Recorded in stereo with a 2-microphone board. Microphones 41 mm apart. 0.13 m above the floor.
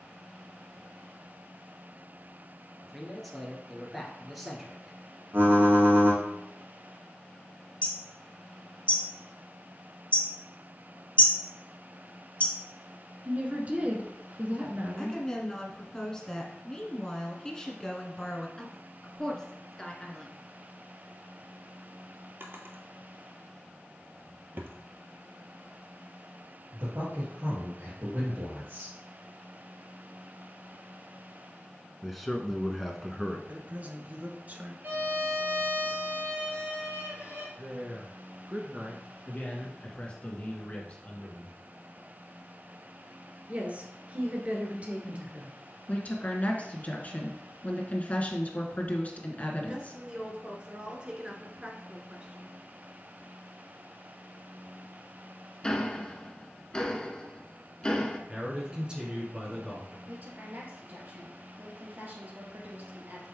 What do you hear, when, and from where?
2.8 s a man speaking: centre (ahead or behind), 1.9 m
5.3 s typing on a keyboard: 60° right (ahead or behind), 2.5 m
7.8 s hammering: 30° left (ahead or behind), 1.2 m
13.2 s a woman speaking: 40° right (ahead or behind), 1.4 m
15.0 s a woman speaking: 15° left (ahead or behind), 1.3 m
18.6 s a woman speaking: 15° left (ahead or behind), 1.4 m
22.4 s a drawer: 55° right (ahead or behind), 0.9 m
26.7 s a man speaking: 55° right (ahead or behind), 3 m
32.0 s a man speaking: 5° left (ahead or behind), 1.1 m
33.5 s a man speaking: 40° right (ahead or behind), 1.3 m
34.8 s a violin: 60° right (ahead or behind), 2.5 m
37.6 s a woman speaking: 30° right (ahead or behind), 1.3 m
39.2 s a man speaking: 30° left (ahead or behind), 1.7 m
43.5 s a woman speaking: 35° right (ahead or behind), 1.7 m
45.9 s a woman speaking: 40° left (ahead or behind), 1.3 m
49.7 s a woman speaking: 25° right (ahead or behind), 1.6 m
55.6 s ticking: 20° left (ahead or behind), 0.7 m
58.3 s a man speaking: 20° right (ahead or behind), 1.7 m
60.1 s a woman speaking: 50° right (ahead or behind), 2.5 m